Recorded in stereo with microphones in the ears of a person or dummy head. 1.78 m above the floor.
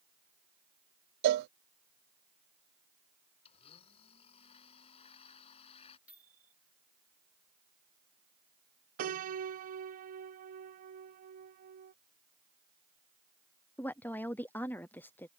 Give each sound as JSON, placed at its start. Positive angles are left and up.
{"t": 1.2, "sound": "a cowbell", "side_deg": -60}
{"t": 3.5, "sound": "a blender", "side_deg": 30}
{"t": 6.1, "sound": "a microwave", "side_deg": -10}
{"t": 9.0, "sound": "a piano", "side_deg": -40}
{"t": 13.8, "sound": "a woman speaking", "side_deg": 10}